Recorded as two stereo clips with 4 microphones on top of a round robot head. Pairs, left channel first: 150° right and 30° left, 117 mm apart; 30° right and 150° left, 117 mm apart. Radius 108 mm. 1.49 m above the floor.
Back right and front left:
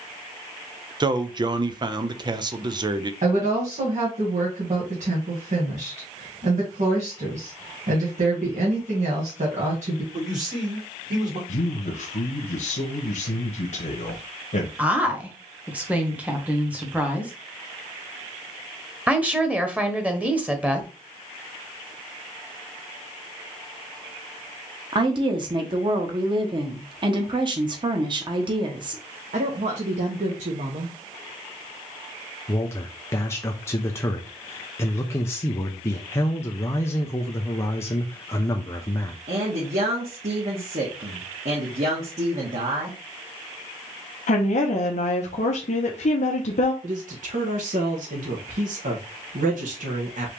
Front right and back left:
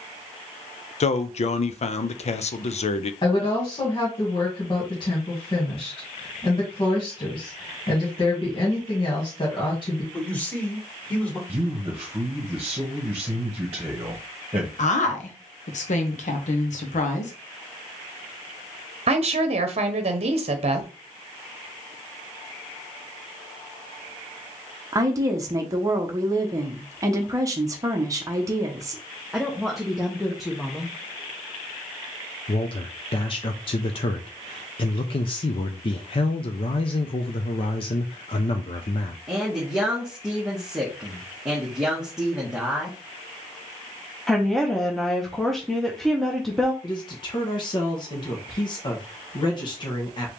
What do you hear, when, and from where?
1.0 s a man speaking: 15° right, 0.6 m
3.2 s a woman speaking: 20° left, 2 m
10.1 s a man speaking: 45° left, 3 m
11.5 s a man speaking: 155° right, 1.1 m
14.8 s a woman speaking: 45° right, 1.2 m
19.1 s a woman speaking: 110° left, 1.0 m
24.9 s a woman speaking: 85° left, 0.9 m
29.3 s a woman speaking: 60° left, 0.8 m
32.5 s a man speaking: 80° right, 0.5 m
39.3 s a man speaking: 65° left, 1.4 m
44.3 s a woman speaking: 120° right, 0.8 m
46.8 s a man speaking: 20° left, 1.2 m